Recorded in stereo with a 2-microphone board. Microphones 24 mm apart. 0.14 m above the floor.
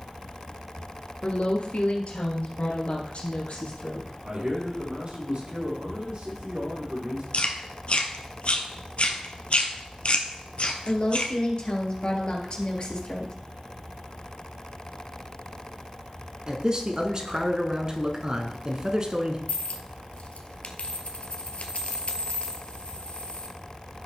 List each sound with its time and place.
1.2 s a woman speaking: 55° left (ahead or behind), 2.0 m; by 4.1 s 60° left (ahead or behind), 4 m
4.2 s a man speaking: 55° right (ahead or behind), 5.5 m
7.3 s chewing: 55° left (ahead or behind), 1.5 m
10.9 s a woman speaking: 40° left (ahead or behind), 2.5 m
16.5 s a man speaking: 35° right (ahead or behind), 1.4 m
19.5 s a dropped coin: 60° left (ahead or behind), 1.2 m